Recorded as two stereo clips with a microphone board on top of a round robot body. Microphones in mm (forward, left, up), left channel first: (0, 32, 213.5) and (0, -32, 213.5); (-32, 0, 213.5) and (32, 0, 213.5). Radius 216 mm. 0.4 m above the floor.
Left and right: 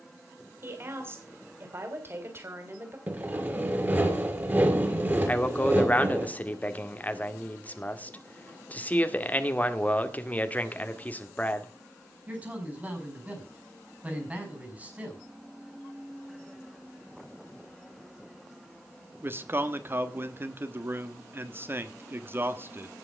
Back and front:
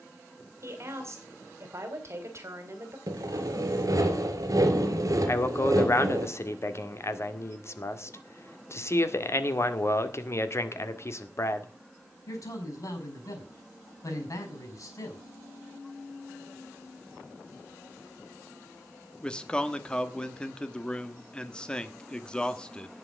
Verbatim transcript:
He asked if I would take a turn in the garden. I will go the round of the city begging, as I needs must, to see if any one will give me a drink and a piece of bread. Your tongue is loud in the village, but in battle it is still. Raskolnikov went into the room and sank, exhausted,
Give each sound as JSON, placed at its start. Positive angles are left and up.
{"t": 0.6, "sound": "a woman speaking", "azimuth_deg": -40, "distance_m": 3.5}
{"t": 3.1, "sound": "sawing", "azimuth_deg": -30, "distance_m": 2.5}
{"t": 5.3, "sound": "a man speaking", "azimuth_deg": 150, "distance_m": 2.0}
{"t": 12.3, "sound": "a man speaking", "azimuth_deg": -155, "distance_m": 6.0}
{"t": 19.2, "sound": "a man speaking", "azimuth_deg": -110, "distance_m": 1.7}